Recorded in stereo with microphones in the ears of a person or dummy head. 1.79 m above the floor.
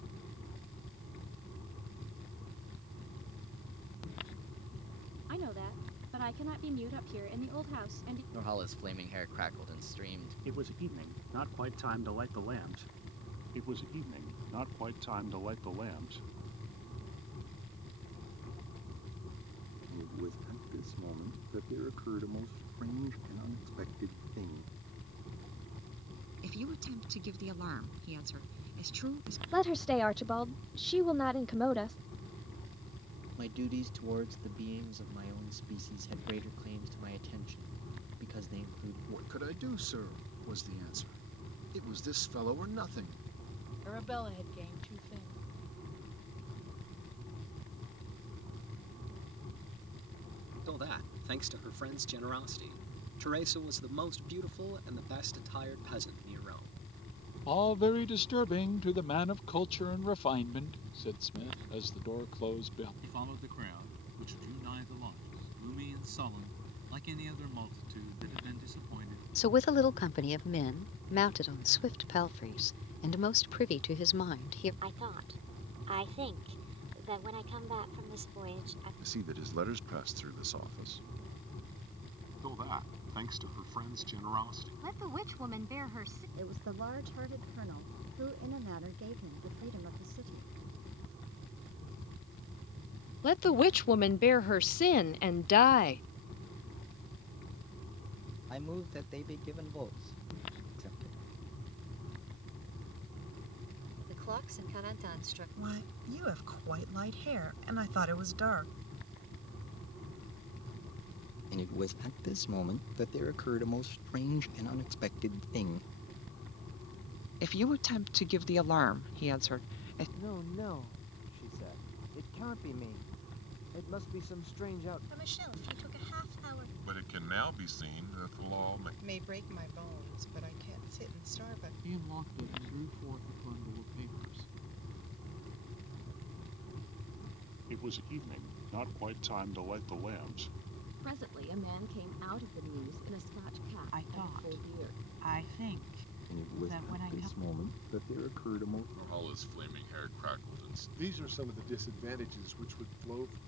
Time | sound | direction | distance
5.3 | a woman speaking | 65° right (ahead or behind) | ?
8.3 | a man speaking | 40° right (ahead or behind) | ?
10.4 | a man speaking | 75° right (ahead or behind) | ?
13.6 | a man speaking | 30° right (ahead or behind) | ?
19.9 | a man speaking | 60° right (ahead or behind) | ?
26.4 | a woman speaking | 70° right (ahead or behind) | ?
29.5 | a woman speaking | centre (ahead or behind) | ?
33.4 | a man speaking | 60° right (ahead or behind) | ?
39.1 | a man speaking | 80° right | ?
43.9 | a woman speaking | 15° left (ahead or behind) | ?
50.7 | a man speaking | 75° right (ahead or behind) | ?
57.5 | a man speaking | 35° left (ahead or behind) | ?
63.0 | a man speaking | 50° right (ahead or behind) | ?
69.3 | a woman speaking | 45° left (ahead or behind) | ?
74.8 | a woman speaking | 35° right (ahead or behind) | ?
79.0 | a man speaking | 60° right (ahead or behind) | ?
82.4 | a man speaking | 30° right (ahead or behind) | ?
84.8 | a woman speaking | 25° right (ahead or behind) | ?
86.4 | a woman speaking | 75° right (ahead or behind) | ?
93.2 | a woman speaking | 50° left (ahead or behind) | ?
98.5 | a man speaking | 5° right (ahead or behind) | ?
104.1 | a woman speaking | 45° right (ahead or behind) | ?
105.6 | a woman speaking | 85° right | ?
111.5 | a man speaking | 60° left (ahead or behind) | ?
117.4 | a woman speaking | 70° left (ahead or behind) | ?
120.2 | a man speaking | 40° left (ahead or behind) | ?
125.1 | a woman speaking | 75° right (ahead or behind) | ?
126.8 | a man speaking | 90° right | ?
129.0 | a woman speaking | 55° right (ahead or behind) | ?
131.8 | a woman speaking | 40° right (ahead or behind) | ?
137.7 | a man speaking | 40° right (ahead or behind) | ?
141.0 | a woman speaking | 85° right | ?
143.9 | a woman speaking | 45° right (ahead or behind) | ?
146.3 | a man speaking | 65° left (ahead or behind) | ?
148.9 | a man speaking | 80° right | ?
151.0 | a man speaking | 15° right (ahead or behind) | ?